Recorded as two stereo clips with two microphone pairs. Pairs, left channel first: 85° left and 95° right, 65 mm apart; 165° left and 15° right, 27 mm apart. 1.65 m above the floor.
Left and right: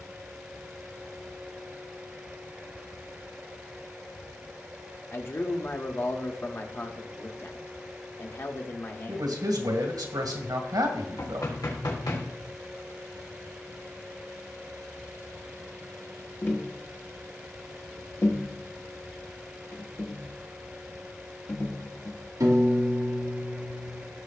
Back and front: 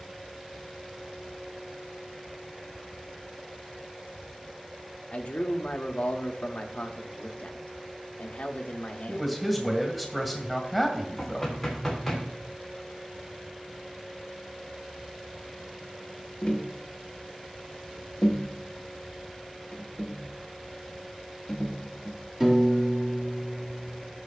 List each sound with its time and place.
5.1 s a man speaking: 135° left, 1.0 m
9.1 s a man speaking: 100° right, 1.9 m
11.2 s knocking: 85° left, 3 m
16.4 s tapping: 125° left, 1.3 m
22.4 s a piano: 80° right, 1.8 m